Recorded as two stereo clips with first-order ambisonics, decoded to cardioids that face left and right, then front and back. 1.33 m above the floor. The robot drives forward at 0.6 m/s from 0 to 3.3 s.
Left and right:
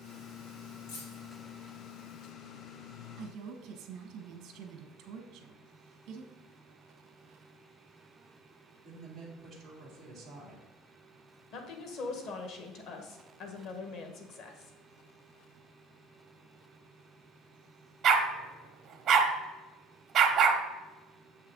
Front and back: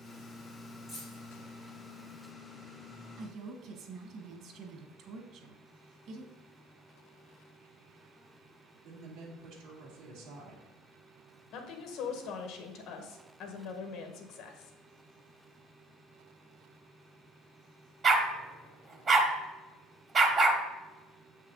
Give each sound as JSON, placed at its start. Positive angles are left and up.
{"t": 0.9, "sound": "keys jangling", "azimuth_deg": 85, "distance_m": 2.5}
{"t": 3.2, "sound": "a woman speaking", "azimuth_deg": -135, "distance_m": 1.4}
{"t": 8.8, "sound": "a woman speaking", "azimuth_deg": -175, "distance_m": 2.5}
{"t": 11.5, "sound": "a woman speaking", "azimuth_deg": 50, "distance_m": 1.5}
{"t": 18.0, "sound": "a dog barking", "azimuth_deg": -130, "distance_m": 1.0}